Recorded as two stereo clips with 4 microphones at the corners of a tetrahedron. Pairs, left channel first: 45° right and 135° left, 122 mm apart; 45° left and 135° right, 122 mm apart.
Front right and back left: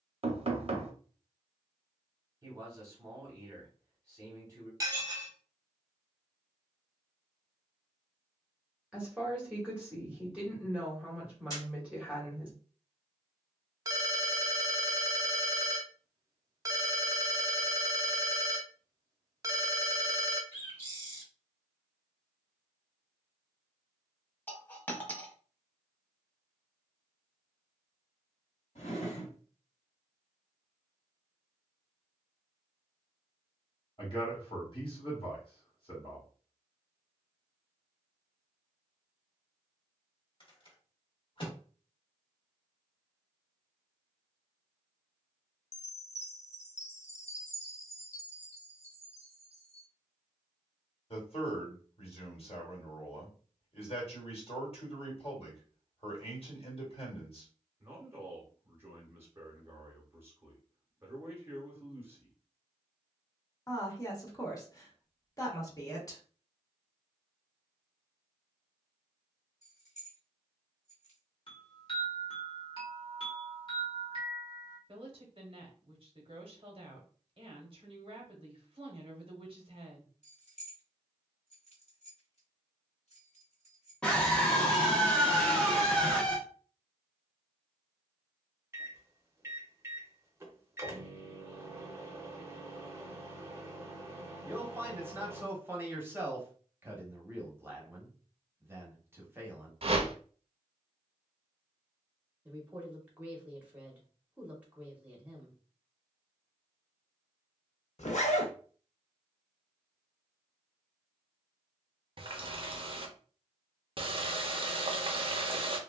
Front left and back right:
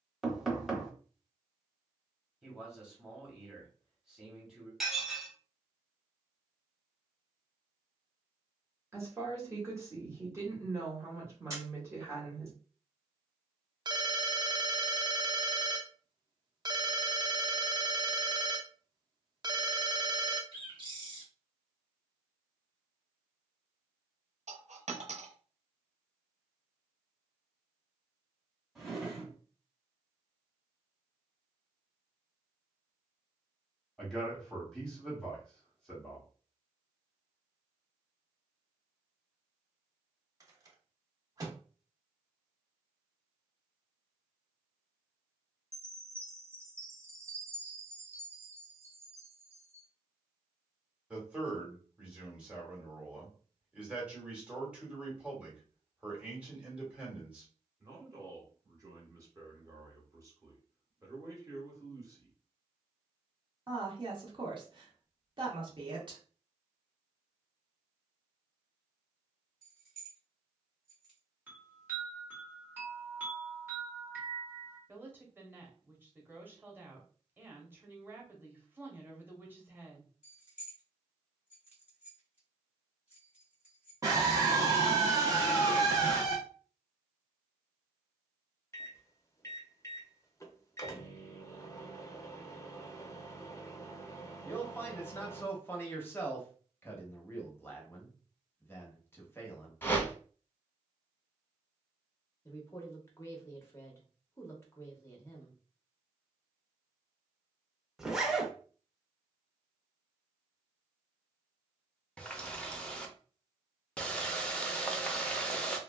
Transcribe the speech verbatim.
He was a small eater, seeming to. As far as he could see, he didn't know how much money Mitya had in his. I got it for a piece of advice, said Bob. The third, resumed Savonarola, is that you restore to the Republic her ancient independence. Not at all, rejoined Miss Berengaria briskly. Better wait here with Lucy. Ah, yes, of course. That must be it. Bella took the net which the Groac'h held out, and, turning rapidly, flung it over the witch's head. You'll find it's not so funny yourself, cut in the real Gladwin. Then, to Phelan. The reporter looked gravely at Fred, who looked gravely at him.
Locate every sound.
0.2 s knocking: 135° left, 0.7 m
2.4 s a man speaking: 145° left, 1.2 m
4.8 s dishes clattering: 140° left, 0.7 m
8.9 s a woman speaking: 160° right, 1.3 m
11.5 s a camera shutter: 90° right, 1.6 m
13.8 s a ringtone: 175° right, 0.6 m
20.5 s a bird: 110° right, 1.6 m
24.5 s a dropped coin: 120° right, 0.7 m
28.8 s a drawer: 50° right, 1.6 m
34.0 s a man speaking: 40° right, 1.6 m
40.4 s a rattle: 80° right, 1.0 m
45.7 s a chime: 70° right, 0.6 m
51.1 s a man speaking: 55° right, 1.4 m
57.8 s a man speaking: 170° right, 1.1 m
63.7 s a woman speaking: 100° right, 1.0 m
69.6 s keys jangling: 45° right, 1.3 m
71.5 s a chime: 65° right, 1.4 m
74.9 s a woman speaking: 155° left, 1.0 m
80.2 s keys jangling: 55° right, 1.2 m
84.0 s a scream: 115° right, 0.7 m
88.7 s a microwave: 90° left, 0.6 m
94.5 s a man speaking: 90° left, 0.8 m
99.8 s a whoosh: 115° left, 0.5 m
102.5 s a woman speaking: 80° left, 0.7 m
108.0 s a zipper: 50° right, 0.6 m
112.2 s a running tap: 125° left, 0.5 m